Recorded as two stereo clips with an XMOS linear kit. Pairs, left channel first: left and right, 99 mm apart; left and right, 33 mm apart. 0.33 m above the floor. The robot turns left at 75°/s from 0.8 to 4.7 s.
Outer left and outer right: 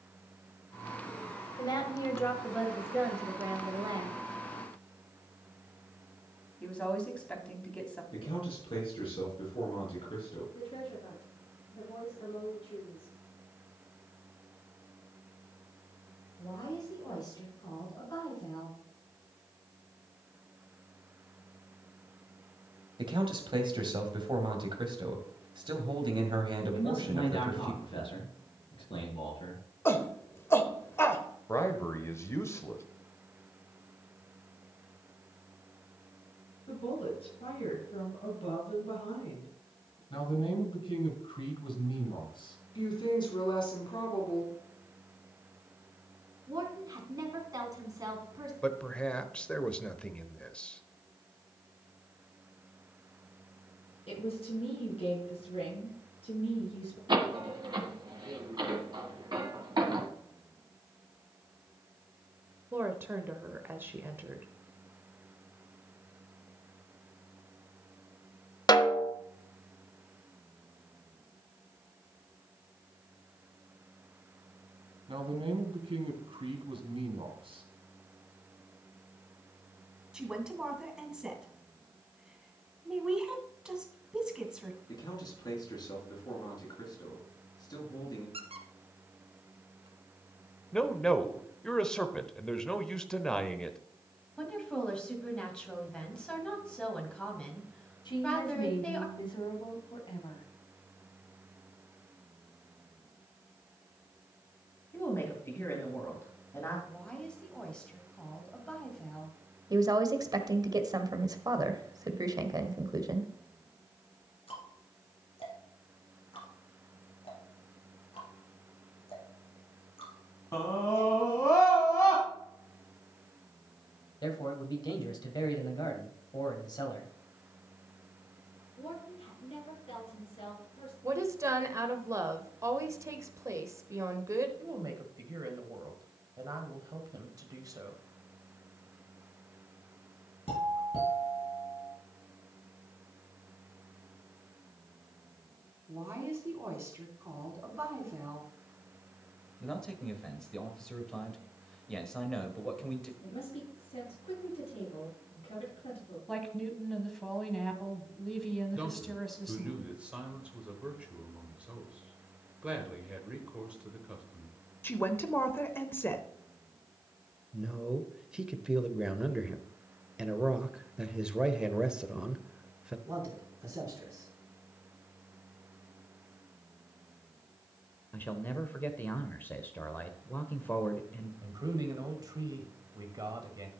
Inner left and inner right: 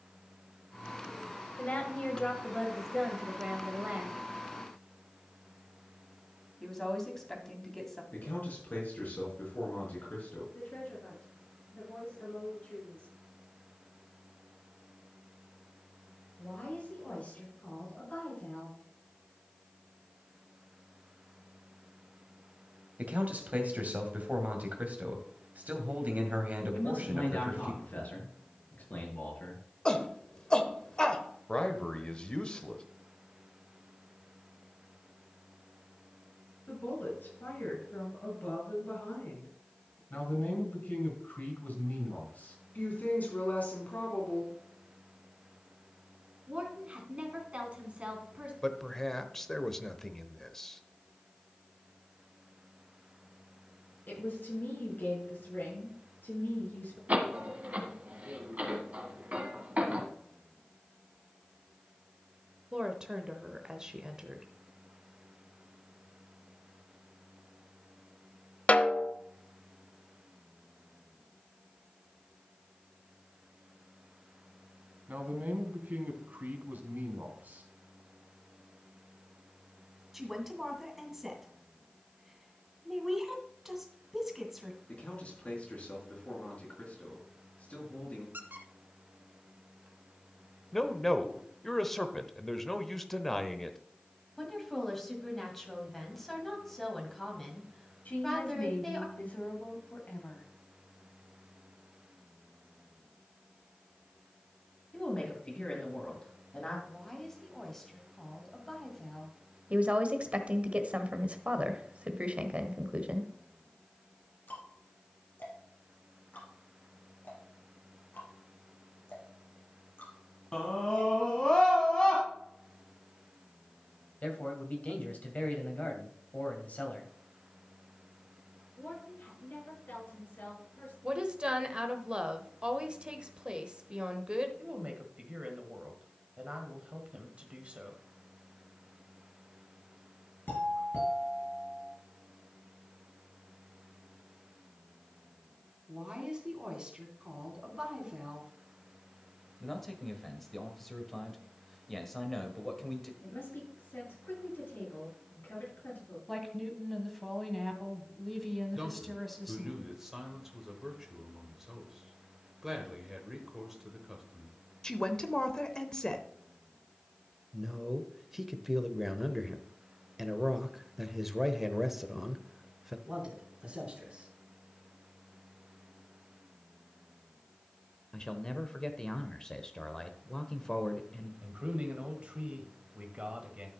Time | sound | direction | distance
1.6 | a woman speaking | 80° left | 1.7 m
6.6 | a woman speaking | 10° left (ahead or behind) | 2.5 m
8.1 | a man speaking | 60° left (ahead or behind) | 5 m
10.5 | a woman speaking | 60° left (ahead or behind) | 4 m
16.4 | a woman speaking | 40° left (ahead or behind) | 5 m
23.0 | a man speaking | 50° right (ahead or behind) | 2 m
26.7 | a man speaking | 60° left (ahead or behind) | 6 m
29.9 | a shout | 25° left (ahead or behind) | 1.2 m
31.5 | a man speaking | 30° left (ahead or behind) | 1.1 m
36.7 | a woman speaking | 70° left (ahead or behind) | 5 m
40.1 | a man speaking | 55° left (ahead or behind) | 4 m
42.8 | a woman speaking | 50° left (ahead or behind) | 3 m
46.5 | a woman speaking | 40° right (ahead or behind) | 3 m
48.6 | a man speaking | 10° left (ahead or behind) | 0.9 m
54.1 | a woman speaking | 70° left (ahead or behind) | 5.5 m
57.1 | a door slam | 45° right (ahead or behind) | 2 m
62.7 | a woman speaking | 20° right (ahead or behind) | 0.9 m
68.7 | a snare drum | 40° left (ahead or behind) | 0.8 m
75.1 | a man speaking | 65° right (ahead or behind) | 2.5 m
80.1 | a woman speaking | 5° right (ahead or behind) | 2 m
84.9 | a man speaking | 45° left (ahead or behind) | 4.5 m
88.3 | a squeak | 75° right (ahead or behind) | 1.6 m
90.7 | a man speaking | 5° left (ahead or behind) | 0.9 m
94.4 | a woman speaking | 10° left (ahead or behind) | 2 m
98.0 | a woman speaking | 50° left (ahead or behind) | 1.9 m
104.9 | a woman speaking | 25° left (ahead or behind) | 2.5 m
106.9 | a woman speaking | 10° left (ahead or behind) | 2.5 m
109.7 | a woman speaking | 40° right (ahead or behind) | 1.1 m
114.5 | ticking | 65° left (ahead or behind) | 4 m
120.5 | a scream | 30° left (ahead or behind) | 2 m
124.2 | a man speaking | 45° left (ahead or behind) | 2 m
128.8 | a woman speaking | 70° left (ahead or behind) | 5.5 m
131.0 | a woman speaking | 30° right (ahead or behind) | 1.0 m
134.6 | a woman speaking | 35° right (ahead or behind) | 1.4 m
140.5 | a doorbell | 75° left (ahead or behind) | 5.5 m
145.9 | a woman speaking | 25° right (ahead or behind) | 3.5 m
149.6 | a man speaking | 5° left (ahead or behind) | 1.7 m
153.2 | a woman speaking | 75° left (ahead or behind) | 6 m
156.3 | a woman speaking | centre (ahead or behind) | 2 m
158.8 | a man speaking | 10° right (ahead or behind) | 1.6 m
164.8 | a woman speaking | 20° left (ahead or behind) | 0.9 m
167.5 | a man speaking | 10° right (ahead or behind) | 0.8 m
173.1 | a man speaking | 25° right (ahead or behind) | 3.5 m
178.1 | a man speaking | 20° left (ahead or behind) | 0.8 m
181.4 | a man speaking | 40° right (ahead or behind) | 1.3 m